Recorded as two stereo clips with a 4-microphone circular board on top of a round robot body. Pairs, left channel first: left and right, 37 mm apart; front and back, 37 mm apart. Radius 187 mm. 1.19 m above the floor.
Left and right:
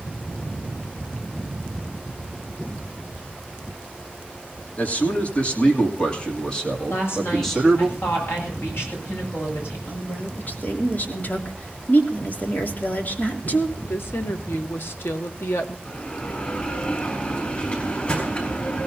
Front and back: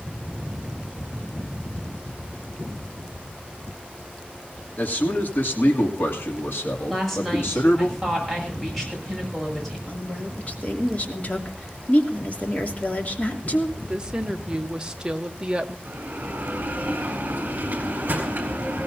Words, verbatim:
As soon as this legal question was settled, Last a night, considerable... I thought I had reached the pinnacle of attainment. On the road which the Englishman took, Neaglin is the nearest village, not too... This interview was still of the utmost.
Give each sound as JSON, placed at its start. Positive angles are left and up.
{"t": 4.8, "sound": "a man speaking", "azimuth_deg": 45, "distance_m": 3.0}
{"t": 6.9, "sound": "a woman speaking", "azimuth_deg": 90, "distance_m": 8.0}
{"t": 9.9, "sound": "a woman speaking", "azimuth_deg": 50, "distance_m": 3.0}
{"t": 13.8, "sound": "a woman speaking", "azimuth_deg": 115, "distance_m": 1.2}
{"t": 15.8, "sound": "a bell", "azimuth_deg": 140, "distance_m": 4.5}